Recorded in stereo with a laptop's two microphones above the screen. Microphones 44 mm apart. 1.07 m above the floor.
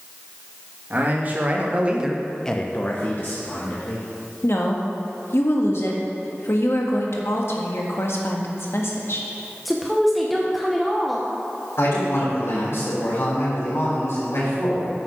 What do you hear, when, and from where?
0.9 s a man speaking: 45° right (ahead or behind), 2.0 m; by 4.1 s 55° left (ahead or behind), 2 m
4.4 s a woman speaking: 65° left (ahead or behind), 1.4 m
9.7 s a woman speaking: centre (ahead or behind), 0.8 m
11.8 s a man speaking: 70° left (ahead or behind), 4 m